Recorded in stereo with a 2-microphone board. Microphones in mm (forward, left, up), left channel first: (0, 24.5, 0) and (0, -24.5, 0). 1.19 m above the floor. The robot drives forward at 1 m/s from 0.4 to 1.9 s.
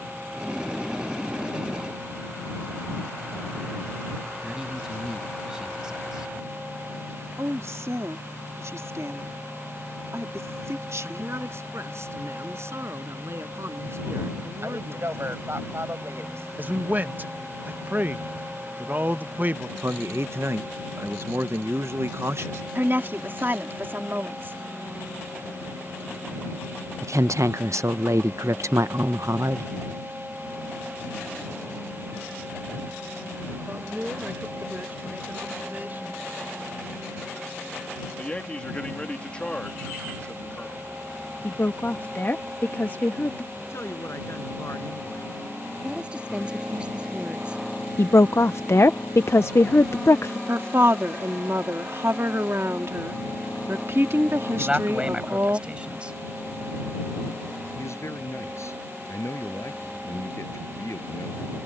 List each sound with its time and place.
4.4 s a man speaking: 15° right (ahead or behind)
7.4 s a woman speaking: 75° right (ahead or behind)
11.0 s a man speaking: 65° right (ahead or behind)
14.6 s a woman speaking: 60° right (ahead or behind)
16.6 s a man speaking: 40° right (ahead or behind)
19.8 s a man speaking: 60° right (ahead or behind)
22.8 s a woman speaking: 45° right (ahead or behind)
27.0 s a woman speaking: 85° right
33.6 s a man speaking: 35° right (ahead or behind)
38.2 s a man speaking: 25° left (ahead or behind)
41.4 s a woman speaking: 45° left (ahead or behind)
43.6 s a man speaking: 60° left (ahead or behind)
45.8 s a woman speaking: 20° right (ahead or behind)
48.0 s a woman speaking: 60° left (ahead or behind)
50.5 s a woman speaking: 55° right (ahead or behind)
54.6 s a man speaking: 20° right (ahead or behind)
57.8 s a man speaking: 70° left (ahead or behind)